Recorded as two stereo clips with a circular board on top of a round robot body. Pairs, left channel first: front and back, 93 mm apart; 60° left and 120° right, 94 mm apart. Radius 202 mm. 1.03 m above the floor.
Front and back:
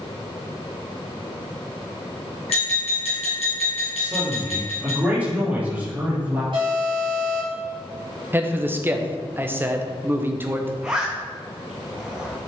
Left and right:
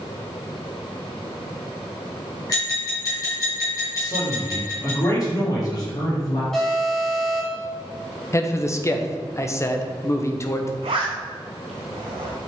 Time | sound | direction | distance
2.5 | tapping | 10° left | 2 m
4.0 | a man speaking | 105° left | 3 m
6.5 | an alarm | 145° left | 2.5 m
8.3 | a man speaking | 115° left | 1.1 m
10.8 | a zipper | 100° right | 0.5 m